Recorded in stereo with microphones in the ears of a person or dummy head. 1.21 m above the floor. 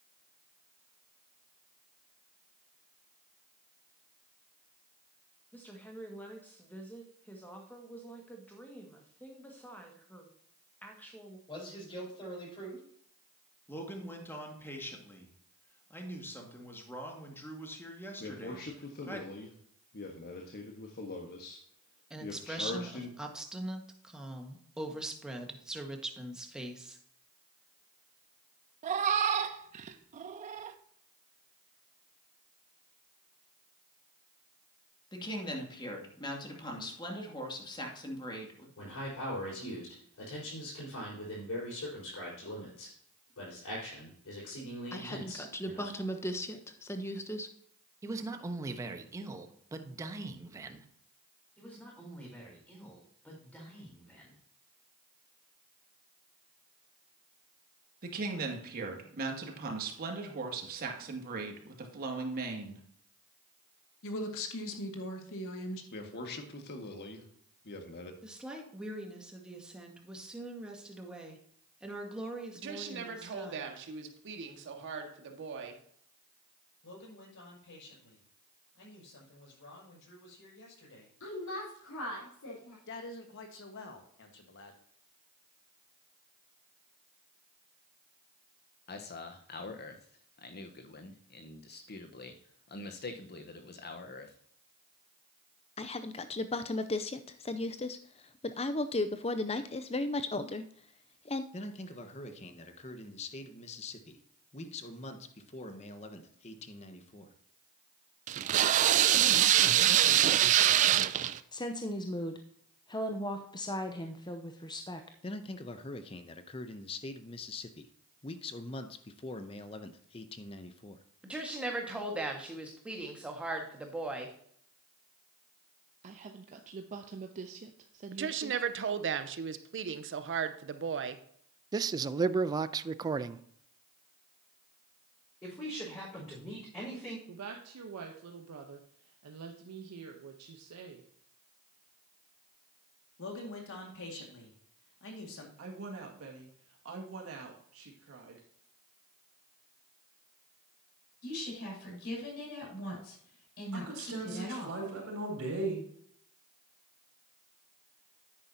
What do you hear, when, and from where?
5.5 s a woman speaking: 10° left (ahead or behind), 1.9 m
11.5 s a man speaking: 25° left (ahead or behind), 4.5 m
13.7 s a man speaking: 10° left (ahead or behind), 2 m
18.2 s a man speaking: 45° left (ahead or behind), 1.4 m
22.1 s a woman speaking: 5° right (ahead or behind), 1.6 m
28.8 s a cat meowing: 40° right (ahead or behind), 0.8 m
35.1 s a woman speaking: 20° left (ahead or behind), 2.5 m
38.8 s a man speaking: 70° left (ahead or behind), 5 m
44.9 s a woman speaking: 10° left (ahead or behind), 1.3 m
48.0 s a man speaking: 20° right (ahead or behind), 1.2 m
51.6 s a man speaking: 10° left (ahead or behind), 4 m
58.0 s a woman speaking: 50° right (ahead or behind), 2.5 m
64.0 s a woman speaking: 70° left (ahead or behind), 2 m
65.9 s a man speaking: 50° left (ahead or behind), 1.9 m
68.2 s a woman speaking: 10° right (ahead or behind), 2 m
72.5 s a woman speaking: 65° right (ahead or behind), 1.9 m
76.8 s a man speaking: 60° left (ahead or behind), 6.5 m
81.2 s a woman speaking: 85° left, 4 m
82.9 s a man speaking: 60° left (ahead or behind), 1.6 m
88.9 s a man speaking: 50° left (ahead or behind), 1.1 m
95.8 s a woman speaking: 30° left (ahead or behind), 0.5 m
101.5 s a man speaking: 30° left (ahead or behind), 1.3 m
108.3 s tape being pulled: 40° right (ahead or behind), 0.5 m
111.5 s a woman speaking: 20° left (ahead or behind), 0.8 m
115.2 s a man speaking: 25° left (ahead or behind), 0.7 m
121.2 s a woman speaking: 5° right (ahead or behind), 1.7 m
126.0 s a woman speaking: 40° right (ahead or behind), 0.8 m
128.1 s a woman speaking: 55° right (ahead or behind), 0.8 m
131.7 s a man speaking: 25° right (ahead or behind), 0.5 m
135.4 s a woman speaking: 15° left (ahead or behind), 4.5 m
137.3 s a woman speaking: 85° right, 1.0 m
143.2 s a man speaking: 65° left (ahead or behind), 2 m
145.6 s a woman speaking: 65° right (ahead or behind), 2 m
151.2 s a woman speaking: 50° left (ahead or behind), 6 m
153.7 s a man speaking: 70° right (ahead or behind), 4.5 m